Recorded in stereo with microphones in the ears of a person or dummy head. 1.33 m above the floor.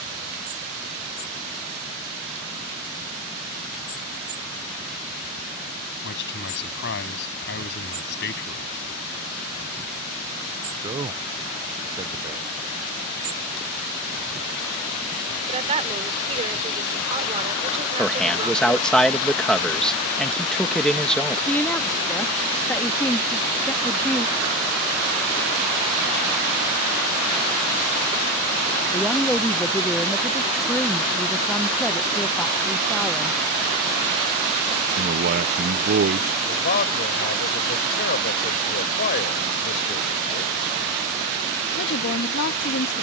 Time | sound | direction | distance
6.0 | a man speaking | 60° left (ahead or behind) | ?
10.8 | a man speaking | 25° right (ahead or behind) | ?
15.5 | a woman speaking | 35° right (ahead or behind) | ?
18.0 | a man speaking | 5° left (ahead or behind) | ?
21.5 | a woman speaking | 10° left (ahead or behind) | ?
28.9 | a woman speaking | 5° left (ahead or behind) | ?
35.0 | a man speaking | 50° right (ahead or behind) | ?
36.5 | a man speaking | 55° left (ahead or behind) | ?
41.8 | a woman speaking | 60° left (ahead or behind) | ?